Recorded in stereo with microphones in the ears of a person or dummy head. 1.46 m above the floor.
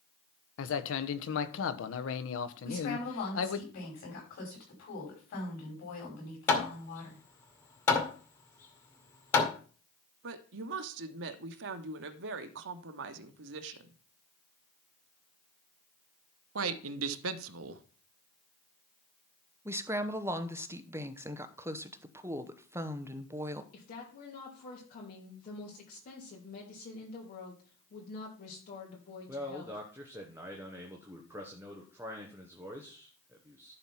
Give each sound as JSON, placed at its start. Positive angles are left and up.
{"t": 0.6, "sound": "a man speaking", "side_deg": 70, "distance_m": 1.1}
{"t": 2.6, "sound": "a woman speaking", "side_deg": 70, "distance_m": 5.5}
{"t": 6.5, "sound": "hammering", "side_deg": 15, "distance_m": 2.0}
{"t": 10.2, "sound": "a woman speaking", "side_deg": -75, "distance_m": 1.1}
{"t": 16.6, "sound": "a man speaking", "side_deg": -85, "distance_m": 0.9}
{"t": 19.6, "sound": "a woman speaking", "side_deg": -15, "distance_m": 0.8}
{"t": 23.7, "sound": "a woman speaking", "side_deg": 50, "distance_m": 2.5}
{"t": 29.3, "sound": "a man speaking", "side_deg": -15, "distance_m": 0.9}